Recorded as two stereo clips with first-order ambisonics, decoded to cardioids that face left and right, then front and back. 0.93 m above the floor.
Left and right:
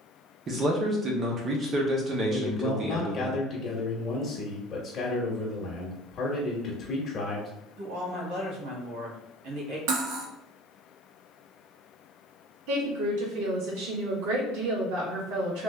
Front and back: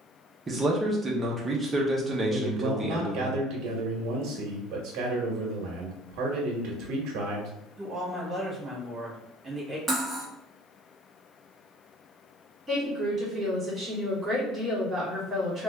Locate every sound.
0.5 s a man speaking: 120° right, 0.6 m
2.3 s a man speaking: 150° left, 0.8 m
7.8 s a woman speaking: 105° right, 1.6 m
9.9 s cutlery clinking: 90° right, 0.8 m
12.7 s a woman speaking: 100° right, 1.9 m